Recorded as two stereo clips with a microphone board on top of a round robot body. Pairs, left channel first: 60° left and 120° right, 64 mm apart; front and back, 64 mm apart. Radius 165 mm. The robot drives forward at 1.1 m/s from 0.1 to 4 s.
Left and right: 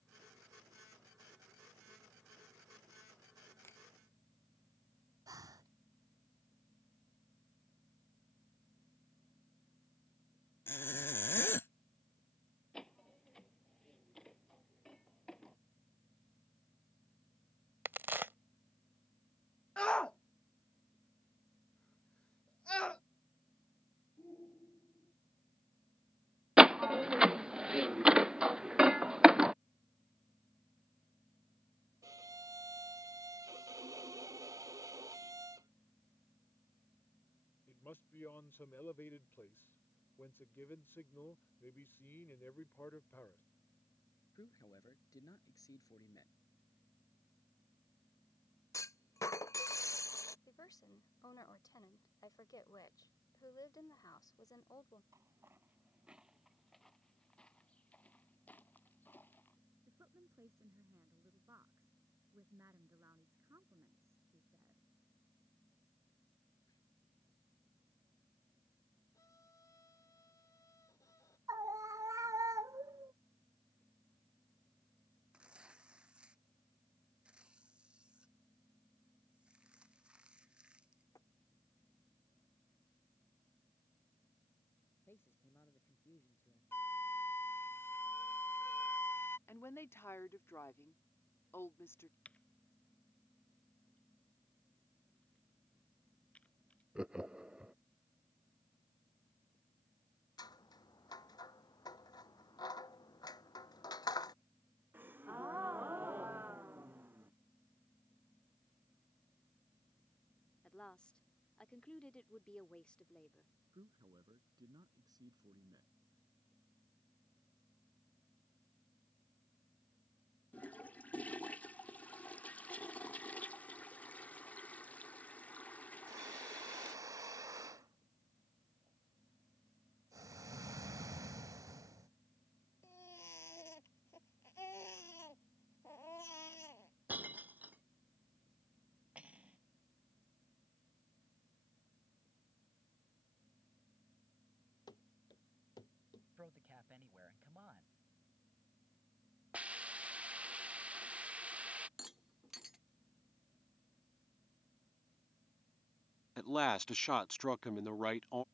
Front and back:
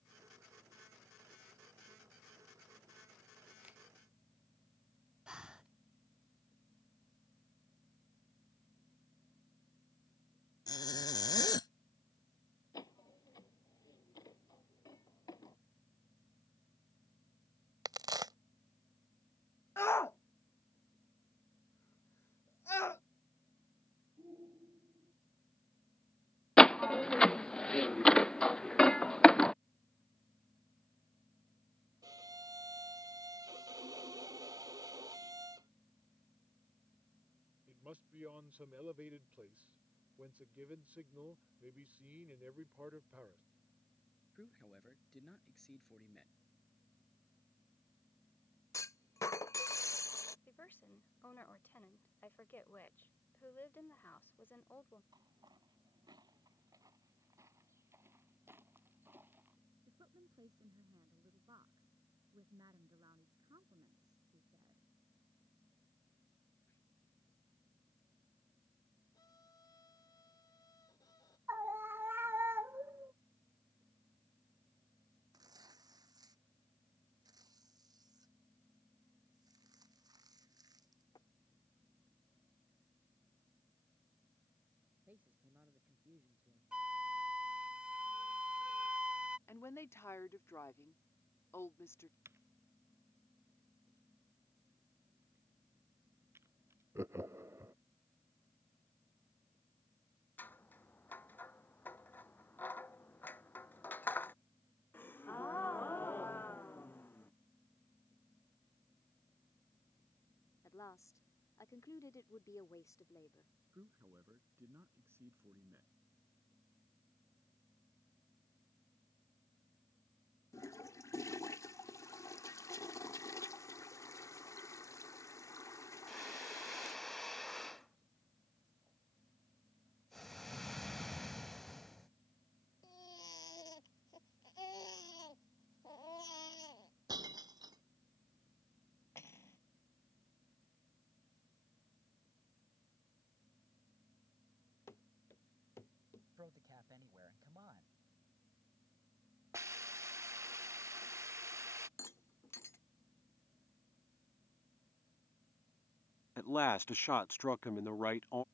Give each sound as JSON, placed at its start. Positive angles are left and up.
{"t": 3.6, "sound": "a finger snap", "azimuth_deg": 110}
{"t": 5.3, "sound": "breathing", "azimuth_deg": -105}
{"t": 10.7, "sound": "a zipper", "azimuth_deg": 5}
{"t": 12.7, "sound": "a door slam", "azimuth_deg": -25}
{"t": 17.9, "sound": "a crack", "azimuth_deg": 180}
{"t": 19.8, "sound": "a shout", "azimuth_deg": -5}
{"t": 24.2, "sound": "a shout", "azimuth_deg": 120}
{"t": 26.6, "sound": "a door slam", "azimuth_deg": -60}
{"t": 32.0, "sound": "a violin", "azimuth_deg": -155}
{"t": 37.7, "sound": "a man speaking", "azimuth_deg": 110}
{"t": 44.4, "sound": "a man speaking", "azimuth_deg": 85}
{"t": 48.7, "sound": "a clunk", "azimuth_deg": 30}
{"t": 50.5, "sound": "a woman speaking", "azimuth_deg": 55}
{"t": 55.1, "sound": "footsteps", "azimuth_deg": -165}
{"t": 59.9, "sound": "a woman speaking", "azimuth_deg": -170}
{"t": 66.7, "sound": "whispering", "azimuth_deg": 45}
{"t": 69.1, "sound": "a violin", "azimuth_deg": 20}
{"t": 71.5, "sound": "a scream", "azimuth_deg": -135}
{"t": 75.3, "sound": "tearing paper", "azimuth_deg": 165}
{"t": 81.2, "sound": "tapping", "azimuth_deg": 20}
{"t": 85.1, "sound": "a man speaking", "azimuth_deg": 115}
{"t": 86.7, "sound": "a flute", "azimuth_deg": 105}
{"t": 89.5, "sound": "a woman speaking", "azimuth_deg": 25}
{"t": 92.2, "sound": "typing on a keyboard", "azimuth_deg": 130}
{"t": 97.0, "sound": "laughter", "azimuth_deg": 170}
{"t": 100.4, "sound": "scissors", "azimuth_deg": 60}
{"t": 104.9, "sound": "a gasp", "azimuth_deg": -60}
{"t": 110.6, "sound": "a woman speaking", "azimuth_deg": -15}
{"t": 113.7, "sound": "a man speaking", "azimuth_deg": -130}
{"t": 120.5, "sound": "a toilet flushing", "azimuth_deg": 0}
{"t": 126.1, "sound": "breathing", "azimuth_deg": -85}
{"t": 132.8, "sound": "a baby crying", "azimuth_deg": 10}
{"t": 137.1, "sound": "breaking glass", "azimuth_deg": 175}
{"t": 139.2, "sound": "cutlery clinking", "azimuth_deg": -50}
{"t": 144.9, "sound": "running footsteps", "azimuth_deg": 50}
{"t": 146.4, "sound": "a man speaking", "azimuth_deg": 175}
{"t": 149.5, "sound": "a hiss", "azimuth_deg": 175}
{"t": 152.0, "sound": "a rattle", "azimuth_deg": -40}
{"t": 156.4, "sound": "a man speaking", "azimuth_deg": -15}